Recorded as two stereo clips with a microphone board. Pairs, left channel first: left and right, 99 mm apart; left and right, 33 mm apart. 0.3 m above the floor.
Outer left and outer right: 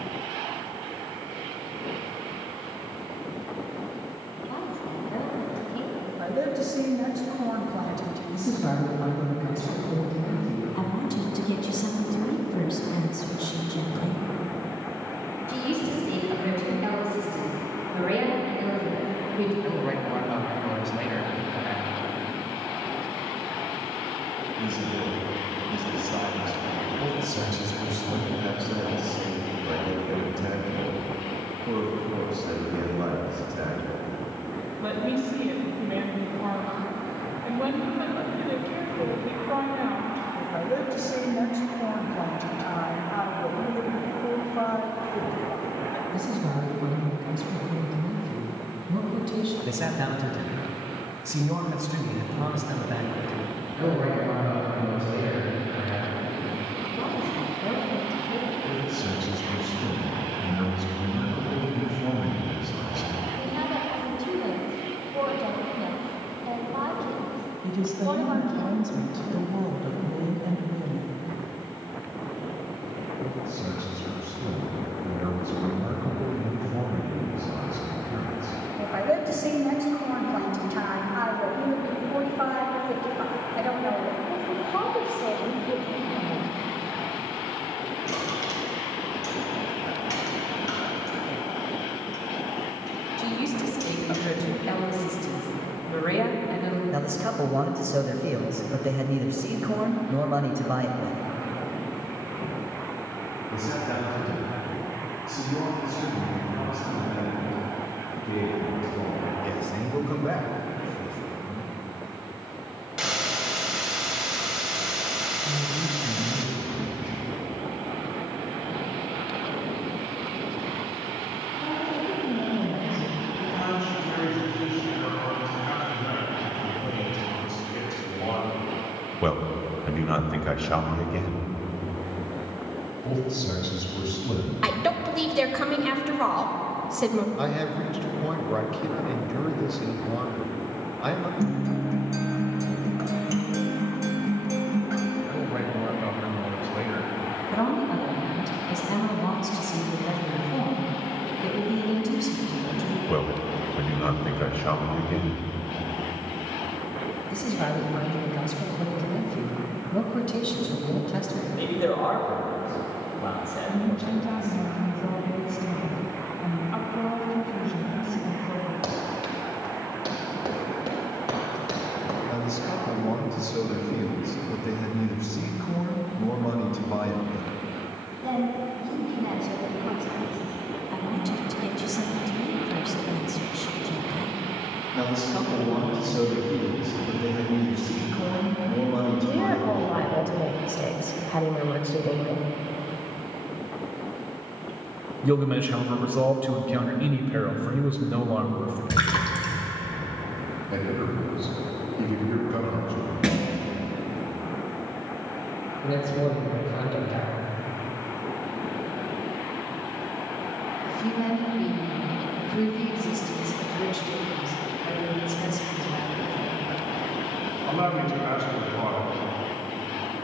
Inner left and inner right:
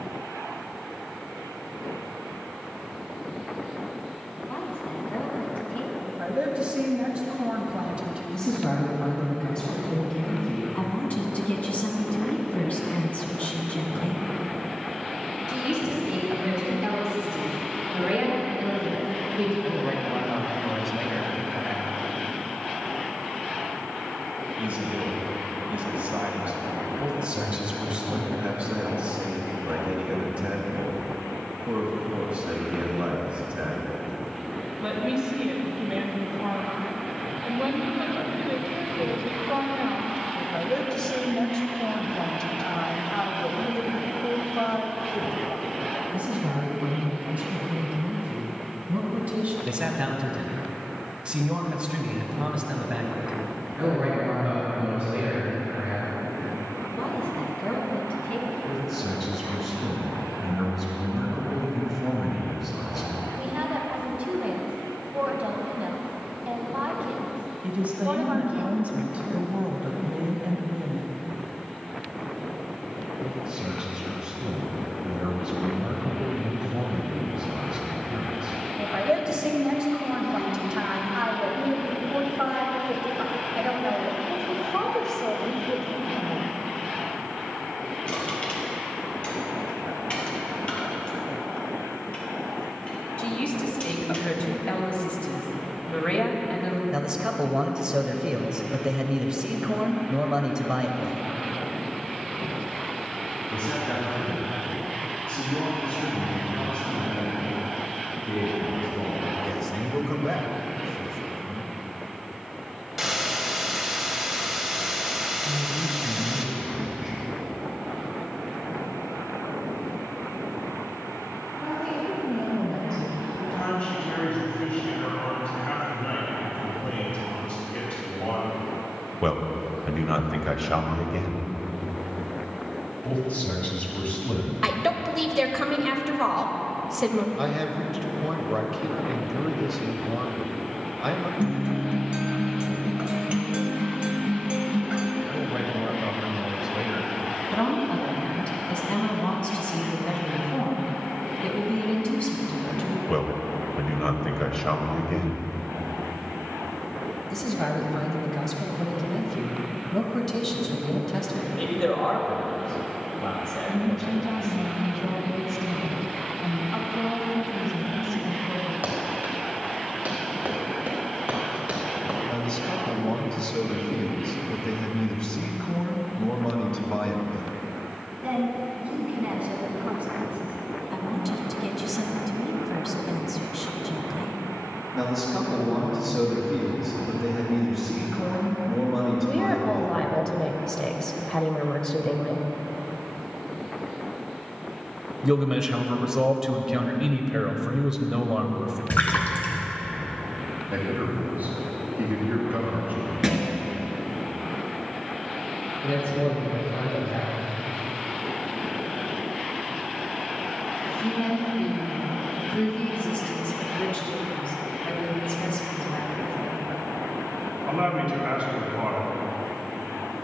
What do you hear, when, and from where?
4.5 s a woman speaking: 65° left (ahead or behind), 2.5 m
6.0 s a woman speaking: 40° right (ahead or behind), 1.3 m
8.3 s a man speaking: 25° left (ahead or behind), 2.5 m
10.8 s a woman speaking: 50° left (ahead or behind), 2 m
15.5 s a woman speaking: 25° right (ahead or behind), 4.5 m
19.6 s a man speaking: centre (ahead or behind), 1.9 m
24.6 s a man speaking: 55° right (ahead or behind), 1.7 m
27.0 s a man speaking: 40° right (ahead or behind), 1.9 m
28.3 s a man speaking: 50° right (ahead or behind), 1.5 m
34.8 s a woman speaking: 25° right (ahead or behind), 1.6 m
40.4 s a woman speaking: 25° left (ahead or behind), 1.4 m
46.1 s a man speaking: 55° right (ahead or behind), 2.0 m
49.6 s a man speaking: 35° right (ahead or behind), 1.5 m
53.8 s a man speaking: 30° right (ahead or behind), 4.5 m
57.0 s a woman speaking: 45° left (ahead or behind), 2.5 m
58.6 s a man speaking: centre (ahead or behind), 3 m
63.4 s a woman speaking: 50° right (ahead or behind), 1.7 m
67.6 s a woman speaking: 50° right (ahead or behind), 1.4 m
73.2 s a man speaking: 30° right (ahead or behind), 1.4 m
78.8 s a woman speaking: 25° right (ahead or behind), 1.7 m
84.3 s a woman speaking: 20° left (ahead or behind), 1.2 m
88.1 s crushing: 40° left (ahead or behind), 3 m
93.2 s a woman speaking: 45° left (ahead or behind), 1.9 m
96.9 s a man speaking: 25° right (ahead or behind), 1.0 m
103.5 s a man speaking: 40° left (ahead or behind), 3.5 m
109.4 s a man speaking: 15° left (ahead or behind), 1.5 m
113.0 s a hiss: 10° right (ahead or behind), 1.4 m
115.5 s a man speaking: 15° right (ahead or behind), 1.5 m
121.6 s a woman speaking: 25° left (ahead or behind), 3 m
123.4 s a man speaking: 40° left (ahead or behind), 2.5 m
129.2 s a man speaking: 5° left (ahead or behind), 1.0 m
133.0 s a man speaking: 50° left (ahead or behind), 2.5 m
134.6 s a woman speaking: 5° right (ahead or behind), 0.9 m
137.4 s a man speaking: 5° right (ahead or behind), 1.0 m
141.4 s a guitar: 40° right (ahead or behind), 1.1 m
145.3 s a man speaking: 20° right (ahead or behind), 1.1 m
147.5 s a woman speaking: 40° left (ahead or behind), 2.5 m
153.1 s a man speaking: 20° left (ahead or behind), 1.1 m
157.3 s a man speaking: 15° left (ahead or behind), 1.7 m
161.5 s a man speaking: 25° left (ahead or behind), 1.7 m
163.7 s a woman speaking: 10° left (ahead or behind), 2.5 m
168.8 s running footsteps: 65° right (ahead or behind), 4 m; by 172.2 s 40° right (ahead or behind), 6 m
172.3 s a man speaking: 30° left (ahead or behind), 1.4 m
178.2 s a woman speaking: 50° right (ahead or behind), 2.5 m
180.9 s a woman speaking: centre (ahead or behind), 1.4 m
184.9 s a man speaking: centre (ahead or behind), 1.9 m
189.2 s a woman speaking: 20° left (ahead or behind), 1.1 m
195.2 s a man speaking: 20° right (ahead or behind), 1.0 m
198.9 s a splash: 55° left (ahead or behind), 1.2 m
200.7 s a man speaking: 60° right (ahead or behind), 2.5 m
203.2 s a thud: 10° right (ahead or behind), 2.0 m
205.8 s a man speaking: 75° left (ahead or behind), 5 m
210.8 s a woman speaking: 55° left (ahead or behind), 4 m
217.7 s a man speaking: 40° right (ahead or behind), 2.5 m